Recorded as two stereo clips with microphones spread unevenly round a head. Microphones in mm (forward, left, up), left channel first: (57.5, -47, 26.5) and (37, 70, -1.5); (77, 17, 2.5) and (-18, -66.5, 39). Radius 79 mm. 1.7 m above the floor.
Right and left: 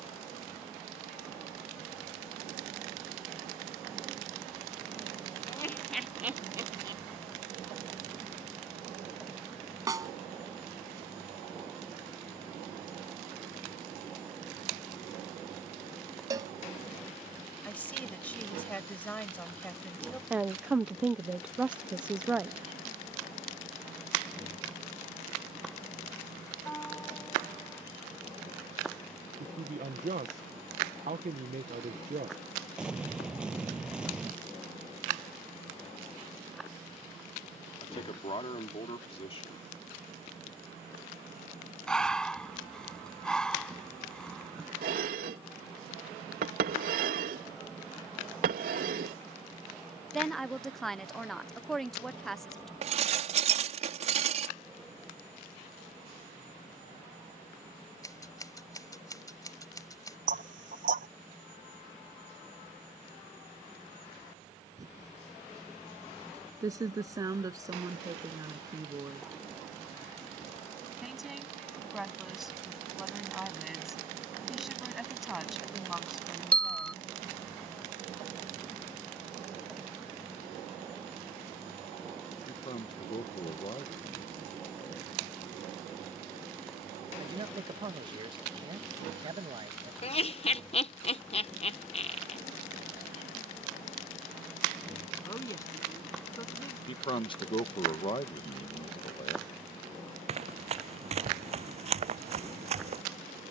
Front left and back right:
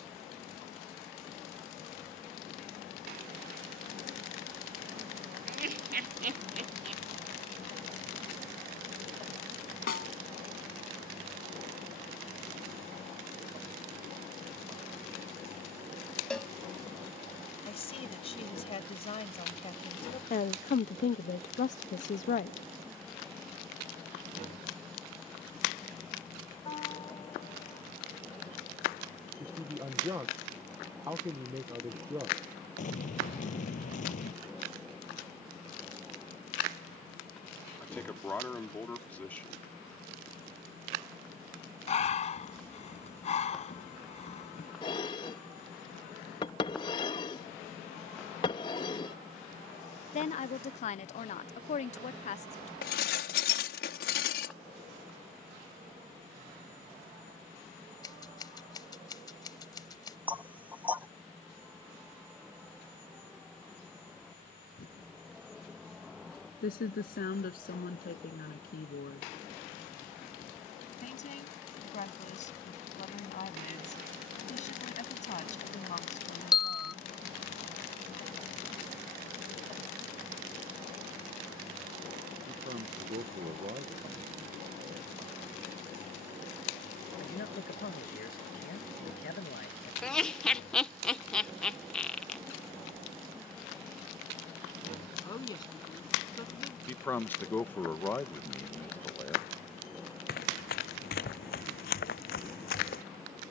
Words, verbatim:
I see that she has had designs on Captain Philip. And come to think of it, Rusticus is right. If we be unjust, how can we make others just? I take a broader and bolder position. Then I will decline it or not, according to what passes between us. This is the sound of someone typing on a keyboard. Fainting, breathless, with fluttering eyelids, he shivered at the touch of the monk's burning robe. He promised to go for a ride with me, do you recall that? I do not look upon those years as camp and cabin life as... Oh, yes, we do. Perfectly. He promised to go for a ride with me, Mister Laird.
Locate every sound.
5.5 s laughter: 145° right; by 7.0 s 170° left
9.9 s a snare drum: 35° left
16.3 s a cowbell: 160° left
17.6 s a woman speaking: 5° right
20.3 s a woman speaking: 10° left
26.6 s a piano: 10° right
29.4 s a man speaking: 150° left
32.8 s an explosion: 15° left
37.8 s a man speaking: 40° right
41.9 s breathing: straight ahead
44.8 s dishes clattering: 110° left
50.1 s a woman speaking: 5° left
52.8 s dishes clattering: 65° left
58.0 s scissors: 20° right
60.3 s knocking: 145° left
64.8 s typing on a keyboard: 35° left
71.0 s a woman speaking: 10° left
76.5 s a bell: 105° right
82.5 s a man speaking: 125° right
87.2 s a man speaking: 50° left
90.0 s laughter: 45° right
95.2 s a woman speaking: 20° right
96.9 s a man speaking: 40° right
100.3 s running footsteps: 65° left